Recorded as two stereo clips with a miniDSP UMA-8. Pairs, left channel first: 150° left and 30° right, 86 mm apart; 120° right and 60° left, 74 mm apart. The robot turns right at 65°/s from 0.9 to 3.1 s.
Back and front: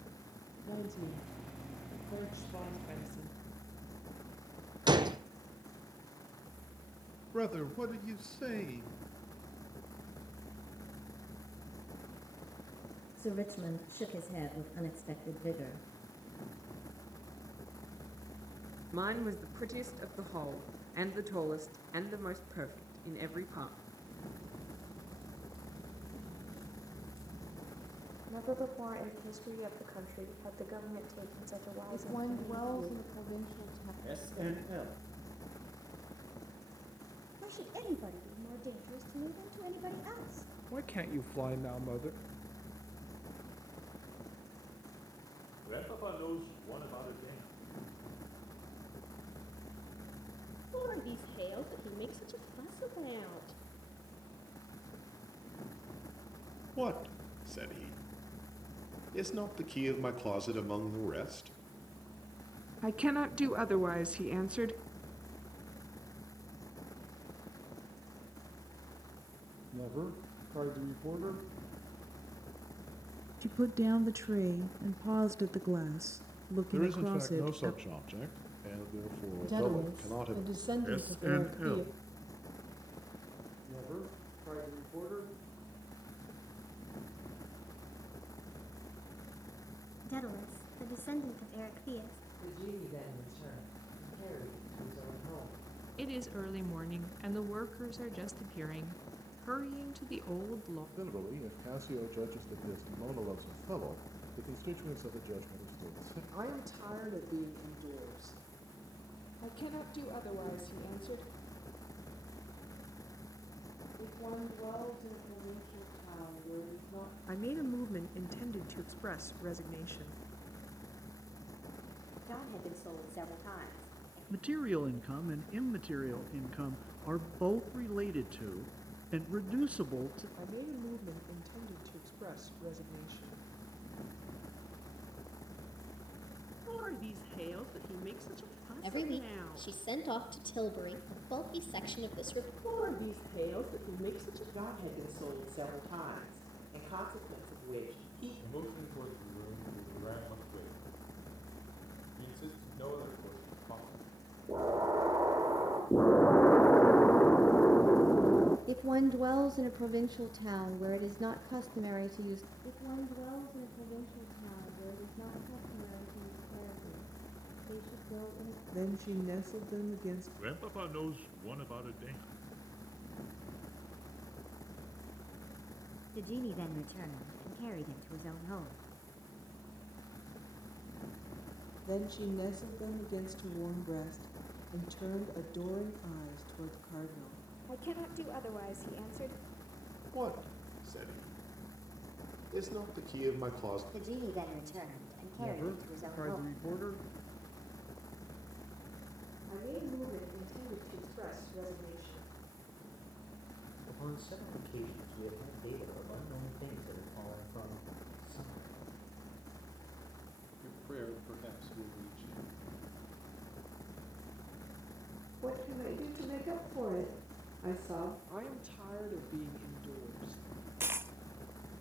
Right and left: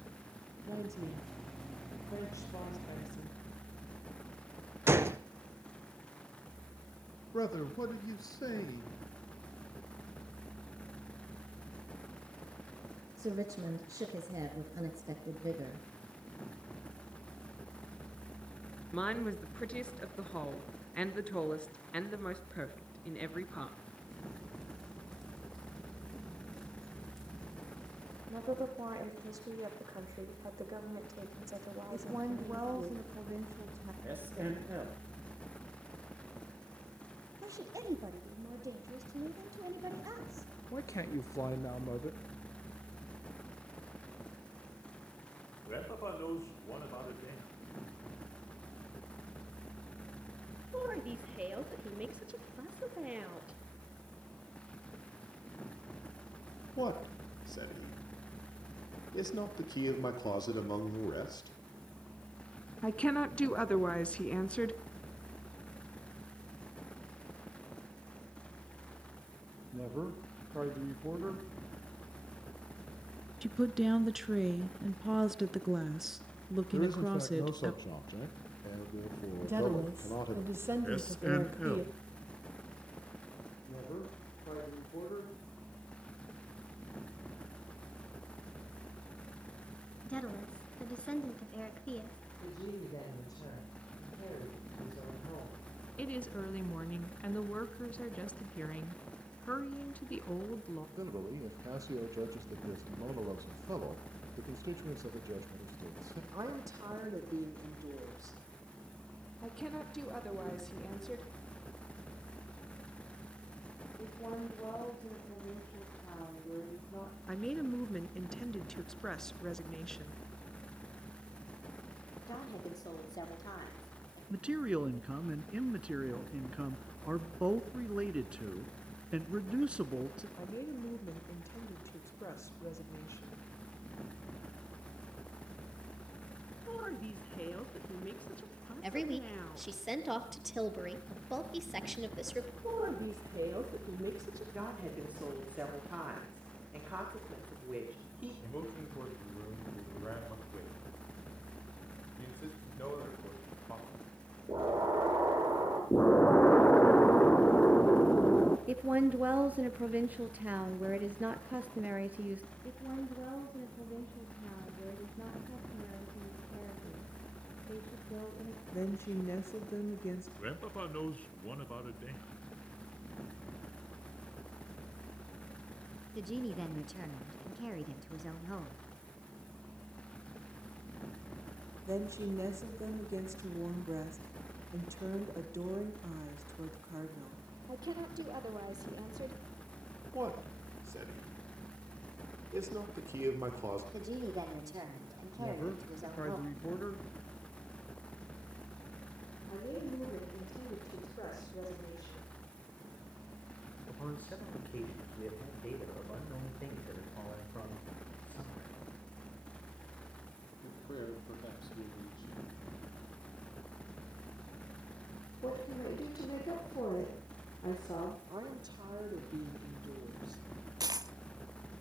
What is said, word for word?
nineteen. Purge spawn fancy. Brother, what are you saying? Sir Richmond shook his head with unexpected vigor. Mine was the prettiest of the whole, and the tallest, and the most perfect in every part. Never before in the history of the country had the government taken such a wise and one dwells in the provincial town. S N L. Why should anybody be more dangerous to me than to anybody else? Why can't you fly now, Mother? Grandpapa knows one about a dam. What are these hails that you make such a fuss about? What? Said he. Is not the key of my closet among the rest? I cannot do otherwise, he answered. Never? Cried the reporter. She put down the tray and paused at the glass, looking across it. There is in fact no such object, and therefore Gentlemen, cannot have the descendants of Lord P. Never? Cried the reporter. Daedalus, the descendant of Erechtheus. The Jew then returned and carried to his own home. It is early morning, and the workers are just appearing, hurrying to the old law. Generally, if Cassio judges that Desdemona loves Othello, the constituents of the judgment are still the same. I am tired of being indoors. I cannot do otherwise, he answered. If one dwells in a provincial town where it is not... I made a movement intended to express resignation. God had been sold several times. Material income and immaterial income are both related to and reducible to... I made a movement intended to express resignation. What are these hails that he makes such a fuss about? Every week, she sent off to Tilbury a bulky section of this report. What are these hails that he makes such a... God had been sold several times, in consequence of which he... Motion towards the room to the grant must wait. He insisted no other course was possible. If one dwells in a provincial town where it is not customary to use... If one dwells in a provincial town where it is not customary to use therapy, they should go in a... Then she nestled them against... Grandpapa knows one about a dam. The genie then returned and carried him to his own home. Then she nestled them against her warm breast and turned adoring eyes toward the cardinal. I cannot do otherwise, he answered. What? Said he. Is not the key of my closet... The genie then returned and carried Never, him to his own cried home. The reporter. I made a movement intended to express resignation. Upon several occasions, we have had data of unknown things that have fallen from somewhere. Your prayer perhaps will reach you. What can I do to make up for it? I saw. I am tired of being indoors.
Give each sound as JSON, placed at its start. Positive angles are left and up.
{"t": 0.7, "sound": "a woman speaking", "azimuth_deg": 105, "distance_m": 3.0}
{"t": 4.9, "sound": "a gunshot", "azimuth_deg": 5, "distance_m": 1.0}
{"t": 7.3, "sound": "a man speaking", "azimuth_deg": -130, "distance_m": 2.5}
{"t": 13.2, "sound": "a woman speaking", "azimuth_deg": 90, "distance_m": 2.5}
{"t": 18.9, "sound": "a woman speaking", "azimuth_deg": -50, "distance_m": 1.8}
{"t": 24.0, "sound": "a crack", "azimuth_deg": -30, "distance_m": 7.5}
{"t": 28.3, "sound": "a woman speaking", "azimuth_deg": 20, "distance_m": 5.5}
{"t": 31.9, "sound": "a woman speaking", "azimuth_deg": 115, "distance_m": 5.5}
{"t": 34.0, "sound": "a man speaking", "azimuth_deg": 0, "distance_m": 4.5}
{"t": 37.4, "sound": "a woman speaking", "azimuth_deg": 20, "distance_m": 3.5}
{"t": 40.7, "sound": "a man speaking", "azimuth_deg": -145, "distance_m": 1.6}
{"t": 45.7, "sound": "a man speaking", "azimuth_deg": -170, "distance_m": 7.0}
{"t": 50.7, "sound": "a woman speaking", "azimuth_deg": 135, "distance_m": 3.0}
{"t": 56.8, "sound": "a man speaking", "azimuth_deg": -125, "distance_m": 3.5}
{"t": 62.8, "sound": "a woman speaking", "azimuth_deg": -85, "distance_m": 1.2}
{"t": 69.7, "sound": "a man speaking", "azimuth_deg": -10, "distance_m": 3.0}
{"t": 73.4, "sound": "a woman speaking", "azimuth_deg": -20, "distance_m": 1.3}
{"t": 76.7, "sound": "a man speaking", "azimuth_deg": -115, "distance_m": 2.5}
{"t": 79.4, "sound": "a woman speaking", "azimuth_deg": 5, "distance_m": 3.0}
{"t": 80.8, "sound": "a man speaking", "azimuth_deg": -65, "distance_m": 1.2}
{"t": 83.7, "sound": "a man speaking", "azimuth_deg": -115, "distance_m": 5.5}
{"t": 90.0, "sound": "a woman speaking", "azimuth_deg": -175, "distance_m": 1.6}
{"t": 92.4, "sound": "a woman speaking", "azimuth_deg": -155, "distance_m": 8.0}
{"t": 96.0, "sound": "a woman speaking", "azimuth_deg": -115, "distance_m": 1.5}
{"t": 101.0, "sound": "a man speaking", "azimuth_deg": 20, "distance_m": 3.0}
{"t": 106.3, "sound": "a woman speaking", "azimuth_deg": 20, "distance_m": 4.5}
{"t": 109.4, "sound": "a woman speaking", "azimuth_deg": 160, "distance_m": 4.5}
{"t": 114.0, "sound": "a woman speaking", "azimuth_deg": 180, "distance_m": 7.5}
{"t": 117.3, "sound": "a woman speaking", "azimuth_deg": 165, "distance_m": 1.2}
{"t": 122.3, "sound": "a woman speaking", "azimuth_deg": -150, "distance_m": 5.0}
{"t": 124.3, "sound": "a man speaking", "azimuth_deg": 10, "distance_m": 1.1}
{"t": 130.4, "sound": "a woman speaking", "azimuth_deg": -70, "distance_m": 3.5}
{"t": 136.7, "sound": "a woman speaking", "azimuth_deg": -135, "distance_m": 1.6}
{"t": 138.8, "sound": "a woman speaking", "azimuth_deg": 150, "distance_m": 3.0}
{"t": 142.6, "sound": "a woman speaking", "azimuth_deg": 105, "distance_m": 3.5}
{"t": 144.5, "sound": "a woman speaking", "azimuth_deg": -10, "distance_m": 7.5}
{"t": 148.4, "sound": "a man speaking", "azimuth_deg": 175, "distance_m": 8.0}
{"t": 154.5, "sound": "an explosion", "azimuth_deg": 20, "distance_m": 9.5}
{"t": 155.9, "sound": "an explosion", "azimuth_deg": -160, "distance_m": 1.1}
{"t": 158.7, "sound": "a woman speaking", "azimuth_deg": -5, "distance_m": 2.0}
{"t": 162.6, "sound": "a woman speaking", "azimuth_deg": 175, "distance_m": 3.0}
{"t": 168.7, "sound": "a woman speaking", "azimuth_deg": -75, "distance_m": 1.7}
{"t": 170.4, "sound": "a man speaking", "azimuth_deg": -80, "distance_m": 1.5}
{"t": 176.2, "sound": "a woman speaking", "azimuth_deg": 155, "distance_m": 1.3}
{"t": 181.9, "sound": "a woman speaking", "azimuth_deg": 110, "distance_m": 4.0}
{"t": 187.7, "sound": "a woman speaking", "azimuth_deg": 90, "distance_m": 3.0}
{"t": 190.1, "sound": "a man speaking", "azimuth_deg": 10, "distance_m": 4.5}
{"t": 193.9, "sound": "a woman speaking", "azimuth_deg": 20, "distance_m": 7.0}
{"t": 195.4, "sound": "a man speaking", "azimuth_deg": -170, "distance_m": 2.0}
{"t": 199.5, "sound": "a woman speaking", "azimuth_deg": -80, "distance_m": 7.0}
{"t": 203.9, "sound": "a man speaking", "azimuth_deg": 170, "distance_m": 9.0}
{"t": 210.6, "sound": "a man speaking", "azimuth_deg": -130, "distance_m": 5.0}
{"t": 215.4, "sound": "a woman speaking", "azimuth_deg": -85, "distance_m": 8.5}
{"t": 218.3, "sound": "a woman speaking", "azimuth_deg": 45, "distance_m": 4.0}
{"t": 220.8, "sound": "a dropped coin", "azimuth_deg": 30, "distance_m": 0.7}